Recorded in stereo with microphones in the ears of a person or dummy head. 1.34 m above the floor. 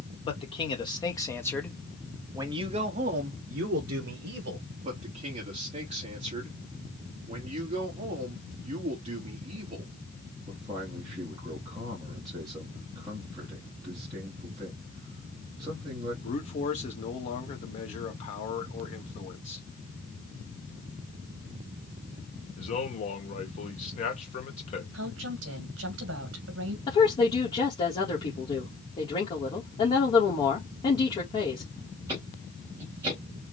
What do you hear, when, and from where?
0.3 s a man speaking: 20° left (ahead or behind), 1.6 m; by 4.7 s 75° right (ahead or behind), 1.3 m
4.8 s a man speaking: 40° right (ahead or behind), 1.9 m
10.5 s a man speaking: 30° right (ahead or behind), 1.6 m
16.2 s a man speaking: 30° left (ahead or behind), 1.4 m
22.6 s a man speaking: 30° left (ahead or behind), 1.7 m
24.9 s a woman speaking: 75° right (ahead or behind), 2 m
26.9 s a woman speaking: 15° left (ahead or behind), 1.4 m
32.1 s ticking: 25° right (ahead or behind), 2 m